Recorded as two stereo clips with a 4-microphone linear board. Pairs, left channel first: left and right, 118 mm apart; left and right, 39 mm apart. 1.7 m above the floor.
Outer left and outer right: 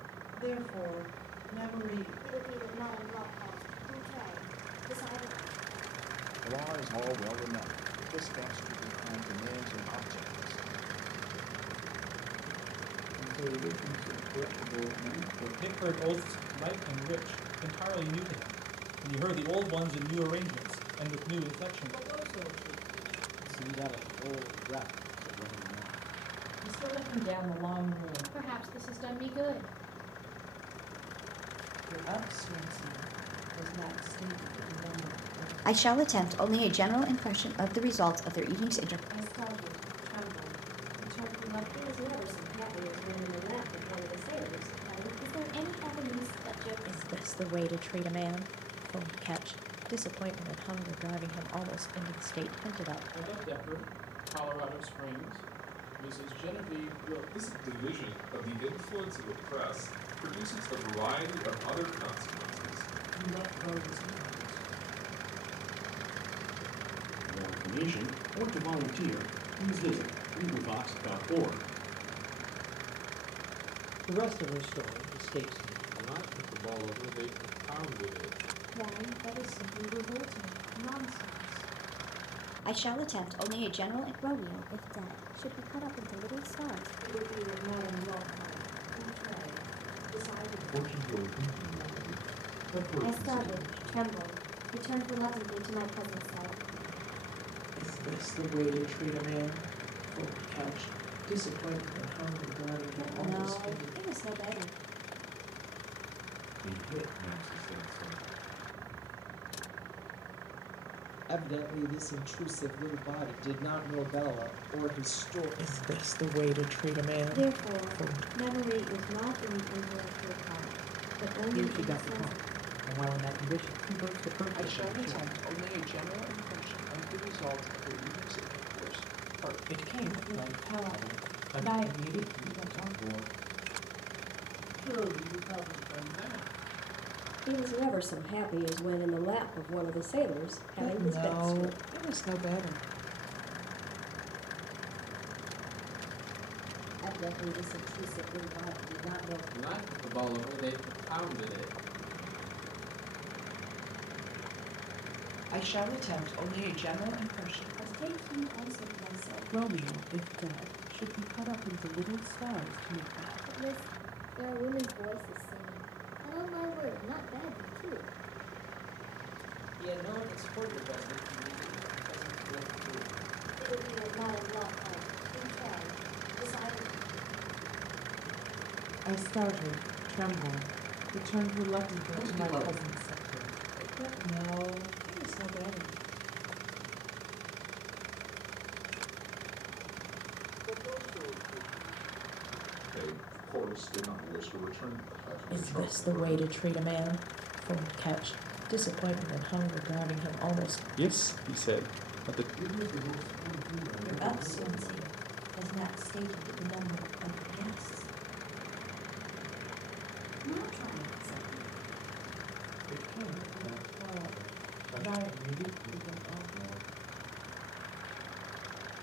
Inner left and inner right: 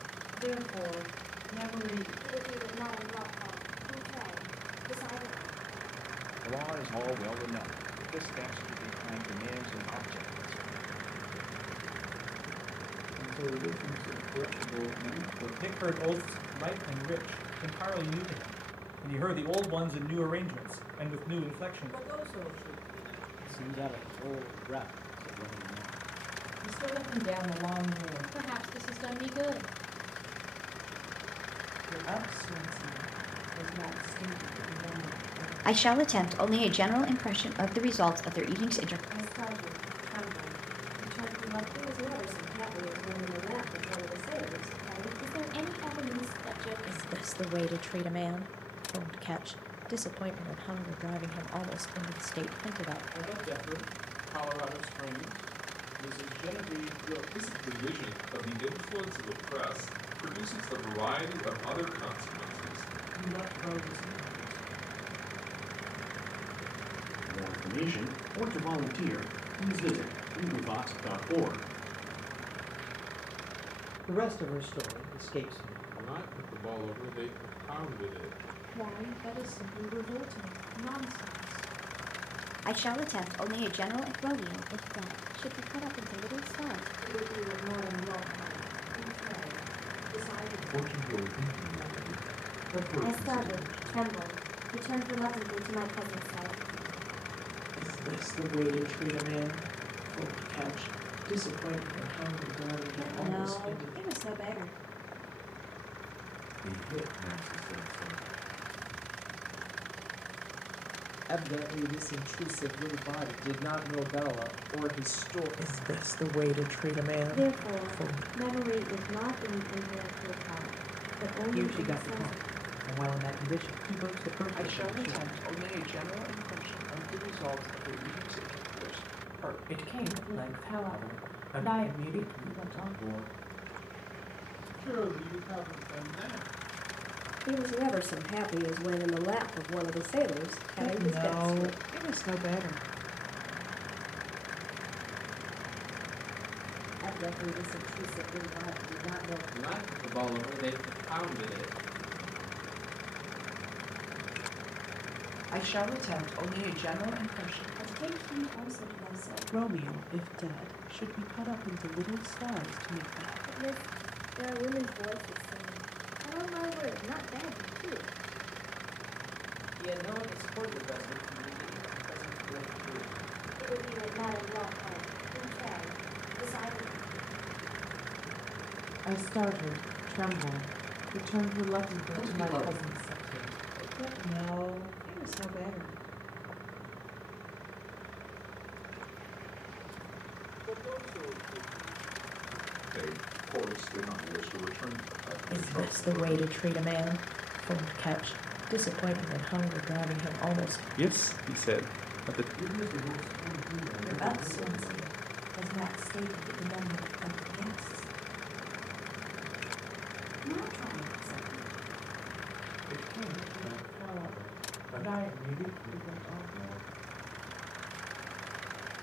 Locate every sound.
0.4 s a woman speaking: 50° left (ahead or behind), 2.5 m
2.2 s a woman speaking: 30° left (ahead or behind), 4 m
6.4 s a man speaking: 35° right (ahead or behind), 0.6 m
13.2 s a man speaking: 50° left (ahead or behind), 1.9 m
15.6 s a man speaking: 55° right (ahead or behind), 1.1 m
21.9 s a man speaking: 60° left (ahead or behind), 1.4 m
23.4 s a man speaking: 30° left (ahead or behind), 0.7 m
26.6 s a woman speaking: 25° left (ahead or behind), 1.9 m
28.3 s a woman speaking: 10° left (ahead or behind), 2 m
31.9 s a woman speaking: 35° right (ahead or behind), 1.5 m
35.6 s a woman speaking: 25° left (ahead or behind), 0.6 m
39.1 s a woman speaking: 45° left (ahead or behind), 2.5 m
41.7 s a woman speaking: 75° left (ahead or behind), 2.5 m
45.2 s a woman speaking: 10° left (ahead or behind), 2.5 m
46.9 s a woman speaking: 5° right (ahead or behind), 0.5 m
53.1 s a woman speaking: 60° left (ahead or behind), 3 m
57.3 s a man speaking: 35° left (ahead or behind), 4 m
63.1 s a woman speaking: 45° left (ahead or behind), 2.5 m
67.3 s a man speaking: 60° left (ahead or behind), 2.5 m
74.1 s a man speaking: 45° left (ahead or behind), 0.9 m
76.0 s a man speaking: 25° right (ahead or behind), 1.2 m
78.7 s a woman speaking: 30° left (ahead or behind), 2 m
82.7 s a woman speaking: 55° left (ahead or behind), 0.8 m
84.2 s a woman speaking: 25° left (ahead or behind), 0.6 m
87.0 s a woman speaking: 40° left (ahead or behind), 2 m
90.6 s a man speaking: 80° left, 2.5 m
93.0 s a woman speaking: 70° left (ahead or behind), 3.5 m
97.8 s a woman speaking: 5° left (ahead or behind), 1.9 m
103.0 s a woman speaking: 30° right (ahead or behind), 1.1 m
106.6 s a man speaking: 65° left (ahead or behind), 2.0 m
111.3 s a woman speaking: 65° left (ahead or behind), 1.1 m
115.6 s a woman speaking: 75° right (ahead or behind), 0.5 m
117.3 s a woman speaking: 75° right (ahead or behind), 1.0 m
121.5 s a man speaking: 15° right (ahead or behind), 0.7 m
124.5 s a woman speaking: 40° right (ahead or behind), 1.3 m
129.7 s a woman speaking: 55° left (ahead or behind), 1.7 m
134.8 s a man speaking: 15° left (ahead or behind), 2 m
137.5 s a woman speaking: 55° left (ahead or behind), 1.1 m
140.8 s a woman speaking: 40° left (ahead or behind), 0.7 m
147.0 s a woman speaking: 35° left (ahead or behind), 1.3 m
149.5 s a man speaking: 40° left (ahead or behind), 2.5 m
155.5 s a woman speaking: 65° left (ahead or behind), 1.8 m
157.8 s a woman speaking: 15° left (ahead or behind), 2.5 m
159.5 s a woman speaking: 15° right (ahead or behind), 0.9 m
163.5 s a woman speaking: 50° right (ahead or behind), 1.1 m
169.8 s a man speaking: 55° left (ahead or behind), 3 m
173.6 s a woman speaking: 55° left (ahead or behind), 4.5 m
179.1 s a woman speaking: 35° right (ahead or behind), 1.0 m
182.1 s a man speaking: centre (ahead or behind), 3 m
184.0 s a woman speaking: 45° left (ahead or behind), 1.7 m
190.7 s a man speaking: 50° left (ahead or behind), 5 m
192.9 s a man speaking: 55° left (ahead or behind), 4 m
195.5 s a woman speaking: 45° left (ahead or behind), 0.9 m
201.0 s a man speaking: 45° left (ahead or behind), 0.6 m
202.6 s a man speaking: 75° left (ahead or behind), 1.9 m
204.1 s a woman speaking: 65° left (ahead or behind), 2.0 m
210.4 s a woman speaking: 50° left (ahead or behind), 3.5 m
212.9 s a woman speaking: 30° left (ahead or behind), 1.9 m